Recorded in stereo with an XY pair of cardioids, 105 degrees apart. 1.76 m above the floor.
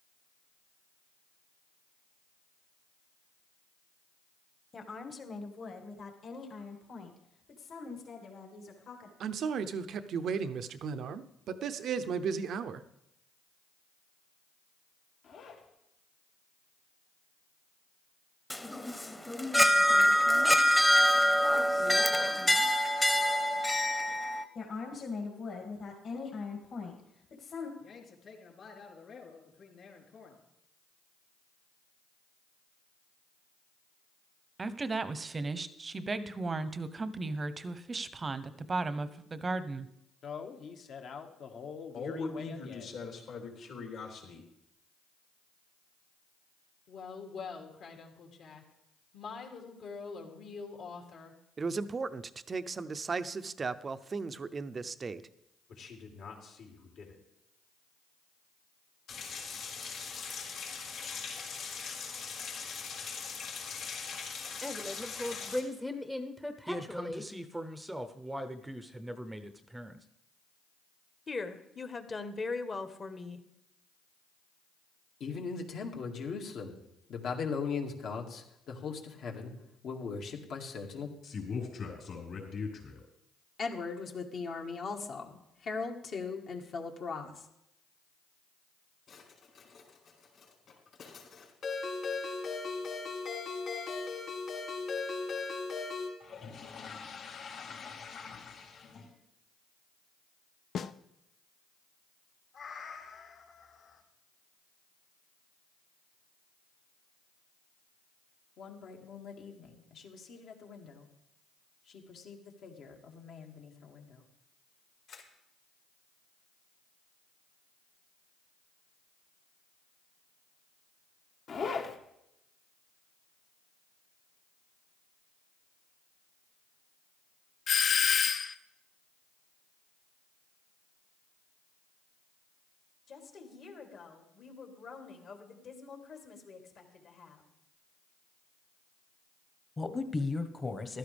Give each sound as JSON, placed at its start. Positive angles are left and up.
{"t": 4.7, "sound": "a woman speaking", "azimuth_deg": 30, "distance_m": 1.6}
{"t": 9.2, "sound": "a man speaking", "azimuth_deg": -65, "distance_m": 0.7}
{"t": 15.2, "sound": "a zipper", "azimuth_deg": 65, "distance_m": 2.5}
{"t": 18.5, "sound": "a chime", "azimuth_deg": 5, "distance_m": 1.0}
{"t": 24.6, "sound": "a woman speaking", "azimuth_deg": 45, "distance_m": 2.5}
{"t": 27.8, "sound": "a man speaking", "azimuth_deg": 50, "distance_m": 4.5}
{"t": 34.6, "sound": "a woman speaking", "azimuth_deg": -30, "distance_m": 0.9}
{"t": 40.2, "sound": "a man speaking", "azimuth_deg": 55, "distance_m": 1.7}
{"t": 41.9, "sound": "a man speaking", "azimuth_deg": 60, "distance_m": 3.5}
{"t": 46.9, "sound": "a woman speaking", "azimuth_deg": 60, "distance_m": 3.0}
{"t": 51.6, "sound": "a man speaking", "azimuth_deg": -35, "distance_m": 0.6}
{"t": 55.7, "sound": "a man speaking", "azimuth_deg": 60, "distance_m": 3.5}
{"t": 59.1, "sound": "a running tap", "azimuth_deg": 60, "distance_m": 5.0}
{"t": 64.6, "sound": "a woman speaking", "azimuth_deg": 5, "distance_m": 0.9}
{"t": 66.7, "sound": "a man speaking", "azimuth_deg": -10, "distance_m": 0.7}
{"t": 71.3, "sound": "a woman speaking", "azimuth_deg": 30, "distance_m": 1.3}
{"t": 75.2, "sound": "a man speaking", "azimuth_deg": 60, "distance_m": 2.0}
{"t": 81.2, "sound": "a man speaking", "azimuth_deg": 50, "distance_m": 5.0}
{"t": 83.6, "sound": "a woman speaking", "azimuth_deg": 50, "distance_m": 1.6}
{"t": 89.1, "sound": "a drawer", "azimuth_deg": 50, "distance_m": 4.5}
{"t": 91.6, "sound": "a ringtone", "azimuth_deg": 50, "distance_m": 4.0}
{"t": 96.2, "sound": "a toilet flushing", "azimuth_deg": 60, "distance_m": 5.0}
{"t": 100.8, "sound": "a snare drum", "azimuth_deg": 55, "distance_m": 0.6}
{"t": 102.5, "sound": "a cat meowing", "azimuth_deg": 65, "distance_m": 3.0}
{"t": 108.6, "sound": "a woman speaking", "azimuth_deg": 65, "distance_m": 2.5}
{"t": 115.1, "sound": "a camera shutter", "azimuth_deg": 70, "distance_m": 5.0}
{"t": 121.5, "sound": "a zipper", "azimuth_deg": 50, "distance_m": 1.5}
{"t": 127.7, "sound": "a doorbell", "azimuth_deg": 45, "distance_m": 0.7}
{"t": 133.1, "sound": "a woman speaking", "azimuth_deg": 55, "distance_m": 3.0}
{"t": 139.8, "sound": "a woman speaking", "azimuth_deg": 25, "distance_m": 1.3}